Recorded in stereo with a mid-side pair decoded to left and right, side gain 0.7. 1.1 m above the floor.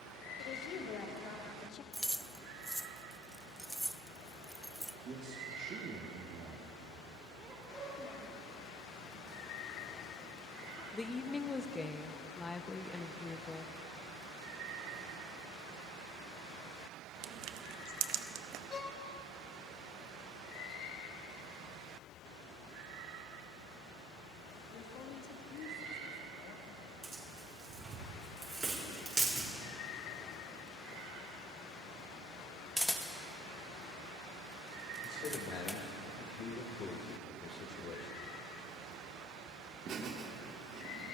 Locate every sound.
0.4 s a woman speaking: 60° left, 3 m; by 1.8 s 35° left, 2 m
1.9 s keys jangling: 5° right, 0.5 m
5.0 s a man speaking: 45° right, 1.8 m
7.4 s a woman speaking: 15° right, 3.5 m
10.9 s a woman speaking: 15° left, 1.1 m
17.2 s crushing: 60° right, 0.8 m
18.7 s a violin: 35° left, 1.7 m
24.7 s a woman speaking: 60° left, 2.5 m
27.0 s tearing paper: 25° right, 6.5 m
32.8 s a camera shutter: straight ahead, 1.8 m
35.0 s a man speaking: 50° left, 3 m
39.9 s laughter: 50° right, 2.5 m